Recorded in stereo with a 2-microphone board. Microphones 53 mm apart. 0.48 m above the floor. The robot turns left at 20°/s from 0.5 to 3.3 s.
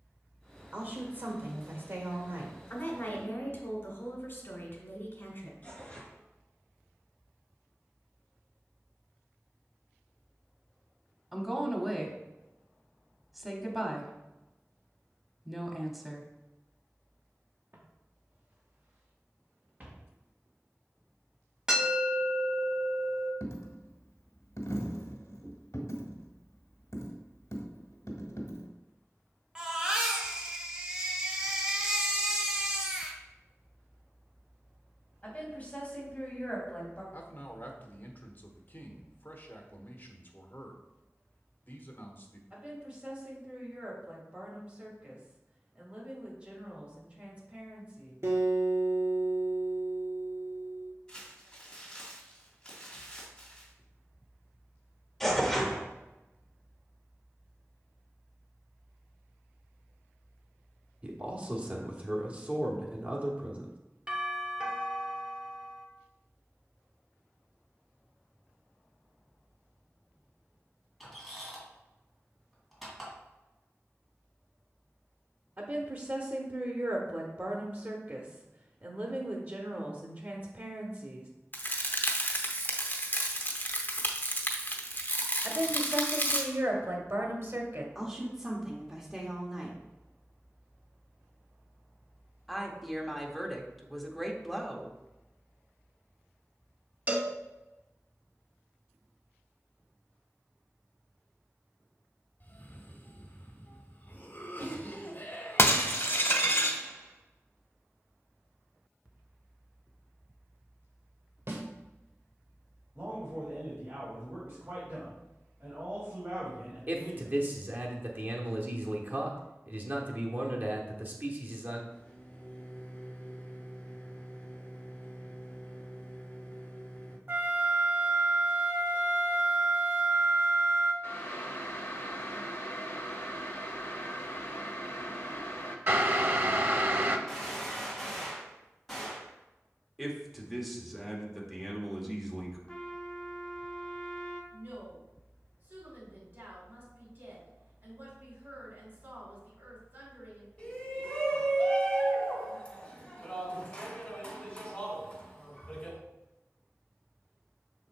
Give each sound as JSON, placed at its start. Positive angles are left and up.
{"t": 0.7, "sound": "a woman speaking", "azimuth_deg": -30, "distance_m": 1.8}
{"t": 2.7, "sound": "a woman speaking", "side_deg": 45, "distance_m": 1.8}
{"t": 5.6, "sound": "tearing paper", "side_deg": 25, "distance_m": 3.0}
{"t": 11.3, "sound": "a woman speaking", "side_deg": 0, "distance_m": 0.9}
{"t": 17.7, "sound": "footsteps", "side_deg": -55, "distance_m": 2.0}
{"t": 21.7, "sound": "a bell", "side_deg": -15, "distance_m": 3.0}
{"t": 23.4, "sound": "a dropped coin", "side_deg": 85, "distance_m": 1.1}
{"t": 29.6, "sound": "a baby crying", "side_deg": -20, "distance_m": 1.2}
{"t": 35.2, "sound": "a woman speaking", "side_deg": 25, "distance_m": 2.5}
{"t": 37.1, "sound": "a man speaking", "side_deg": 40, "distance_m": 1.0}
{"t": 42.5, "sound": "a woman speaking", "side_deg": -25, "distance_m": 2.5}
{"t": 48.2, "sound": "a guitar", "side_deg": -70, "distance_m": 1.8}
{"t": 51.1, "sound": "crumpling", "side_deg": 15, "distance_m": 2.5}
{"t": 55.2, "sound": "tearing paper", "side_deg": 0, "distance_m": 1.2}
{"t": 61.0, "sound": "a man speaking", "side_deg": -30, "distance_m": 1.3}
{"t": 64.1, "sound": "a doorbell", "side_deg": -20, "distance_m": 1.5}
{"t": 71.0, "sound": "a squeak", "side_deg": 0, "distance_m": 2.5}
{"t": 75.6, "sound": "a woman speaking", "side_deg": -40, "distance_m": 0.9}
{"t": 81.5, "sound": "a crack", "side_deg": 40, "distance_m": 0.8}
{"t": 85.4, "sound": "a woman speaking", "side_deg": -55, "distance_m": 1.4}
{"t": 88.0, "sound": "a woman speaking", "side_deg": -10, "distance_m": 1.2}
{"t": 92.5, "sound": "a woman speaking", "side_deg": 0, "distance_m": 0.9}
{"t": 97.1, "sound": "a cowbell", "side_deg": -35, "distance_m": 0.9}
{"t": 102.4, "sound": "a cough", "side_deg": 45, "distance_m": 1.3}
{"t": 105.6, "sound": "breaking glass", "side_deg": 55, "distance_m": 0.9}
{"t": 111.5, "sound": "a snare drum", "side_deg": -55, "distance_m": 1.7}
{"t": 113.0, "sound": "a man speaking", "side_deg": -40, "distance_m": 2.5}
{"t": 116.9, "sound": "a man speaking", "side_deg": -35, "distance_m": 0.9}
{"t": 121.9, "sound": "a microwave", "side_deg": 35, "distance_m": 1.4}
{"t": 127.3, "sound": "a flute", "side_deg": -35, "distance_m": 0.7}
{"t": 131.0, "sound": "boiling", "side_deg": 50, "distance_m": 0.8}
{"t": 135.9, "sound": "boiling", "side_deg": -45, "distance_m": 0.7}
{"t": 137.3, "sound": "a gunshot", "side_deg": 0, "distance_m": 3.0}
{"t": 140.0, "sound": "a man speaking", "side_deg": -5, "distance_m": 1.2}
{"t": 142.7, "sound": "a trumpet", "side_deg": 20, "distance_m": 0.9}
{"t": 144.5, "sound": "a woman speaking", "side_deg": -45, "distance_m": 3.5}
{"t": 150.6, "sound": "a shout", "side_deg": 15, "distance_m": 3.0}